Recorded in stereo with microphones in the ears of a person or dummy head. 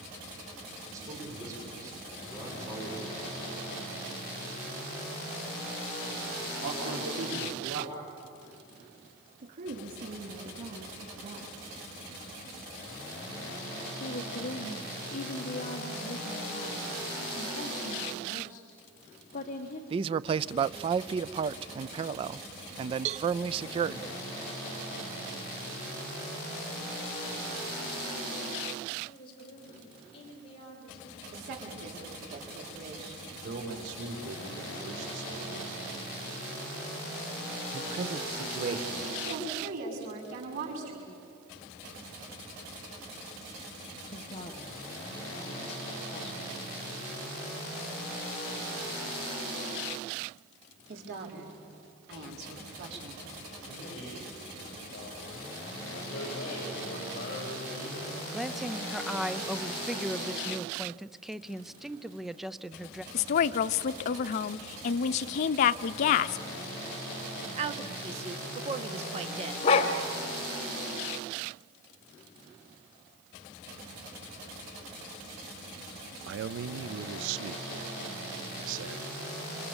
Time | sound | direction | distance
0.9 | a man speaking | 20° right (ahead or behind) | 7 m
6.6 | a man speaking | 85° right | 4.5 m
9.4 | a woman speaking | 50° right (ahead or behind) | 3 m
14.0 | a woman speaking | 45° left (ahead or behind) | 1.7 m
19.9 | a man speaking | 30° right (ahead or behind) | 0.5 m
23.1 | a cowbell | 40° right (ahead or behind) | 0.6 m
29.1 | a woman speaking | 35° left (ahead or behind) | 8 m
31.3 | a woman speaking | 65° right (ahead or behind) | 5 m
33.3 | a man speaking | 80° right | 5.5 m
37.7 | a man speaking | 50° right (ahead or behind) | 1.5 m
39.2 | a woman speaking | 65° right (ahead or behind) | 6.5 m
44.1 | a woman speaking | 35° left (ahead or behind) | 1.6 m
50.9 | a woman speaking | 70° right (ahead or behind) | 4.5 m
53.6 | a man speaking | 55° left (ahead or behind) | 8 m
58.3 | a woman speaking | 5° right (ahead or behind) | 0.7 m
63.1 | a woman speaking | 45° left (ahead or behind) | 0.6 m
67.6 | a woman speaking | 40° right (ahead or behind) | 1.5 m
69.6 | a dog barking | 30° left (ahead or behind) | 1.6 m
76.3 | a man speaking | 75° right (ahead or behind) | 0.5 m